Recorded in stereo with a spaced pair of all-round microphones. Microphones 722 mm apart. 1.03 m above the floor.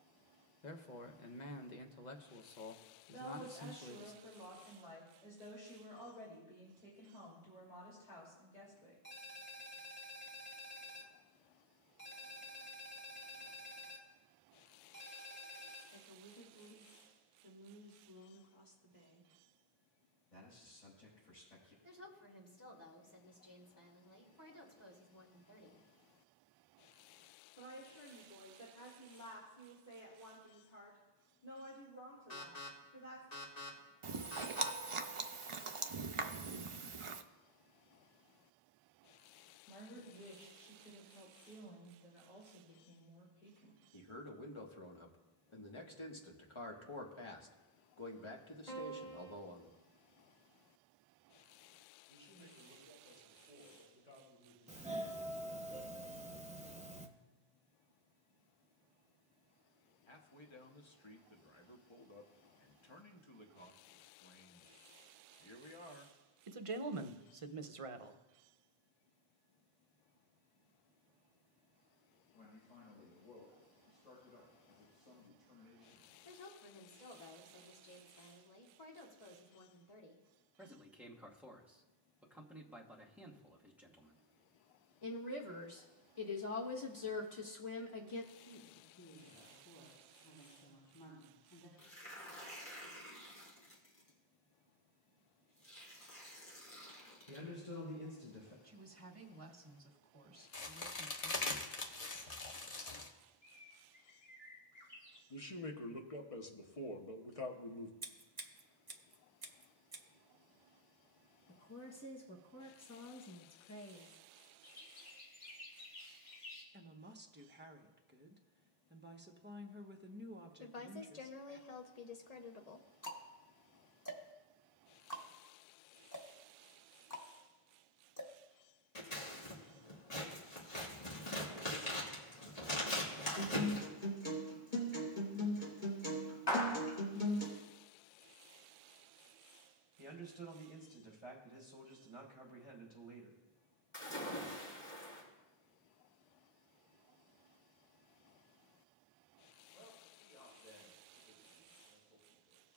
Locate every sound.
0.6 s a man speaking: 75° left (ahead or behind), 1.0 m
3.1 s a woman speaking: 75° left (ahead or behind), 3 m
9.0 s a ringtone: 15° left (ahead or behind), 1.9 m
15.9 s a woman speaking: 70° left (ahead or behind), 2 m
20.3 s a man speaking: 85° left, 5 m
21.8 s a woman speaking: 25° left (ahead or behind), 2.5 m
27.6 s a woman speaking: 65° left (ahead or behind), 2.5 m
32.3 s an alarm: 60° left (ahead or behind), 1.9 m
34.0 s chewing: 50° right (ahead or behind), 0.5 m
39.7 s a woman speaking: 80° left, 3.5 m
43.9 s a man speaking: 40° left (ahead or behind), 1.2 m
48.7 s a piano: 60° left (ahead or behind), 1.5 m
52.1 s a man speaking: 80° left, 3.5 m
54.7 s a doorbell: 10° right (ahead or behind), 0.7 m
60.1 s a man speaking: 40° left (ahead or behind), 1.0 m
66.5 s a man speaking: 50° right (ahead or behind), 0.7 m
72.3 s a man speaking: 85° left, 4.5 m
76.2 s a woman speaking: 60° left (ahead or behind), 1.4 m
80.6 s a man speaking: centre (ahead or behind), 1.4 m
85.0 s a woman speaking: 40° left (ahead or behind), 1.3 m
88.3 s a woman speaking: 50° left (ahead or behind), 4 m
91.8 s tearing paper: 50° left (ahead or behind), 2.5 m
97.3 s a man speaking: 60° left (ahead or behind), 2.5 m
98.6 s a woman speaking: 30° right (ahead or behind), 1.9 m
100.5 s a crack: 55° left (ahead or behind), 1.0 m
103.4 s a bird: 55° left (ahead or behind), 1.8 m
105.3 s a man speaking: 50° left (ahead or behind), 1.1 m
108.0 s scissors: 50° right (ahead or behind), 0.9 m
111.5 s a woman speaking: 20° left (ahead or behind), 0.9 m
114.6 s a bird: 75° left (ahead or behind), 1.7 m
116.7 s a woman speaking: 15° right (ahead or behind), 1.0 m
120.6 s a woman speaking: 60° left (ahead or behind), 1.0 m
123.0 s ticking: 25° left (ahead or behind), 1.1 m
128.9 s scissors: 60° left (ahead or behind), 2 m
133.4 s a guitar: 60° left (ahead or behind), 3.5 m
136.5 s a clap: 20° left (ahead or behind), 2.5 m
140.0 s a man speaking: 50° left (ahead or behind), 4 m
143.9 s a splash: 40° left (ahead or behind), 3.5 m
149.7 s a man speaking: 85° left, 4 m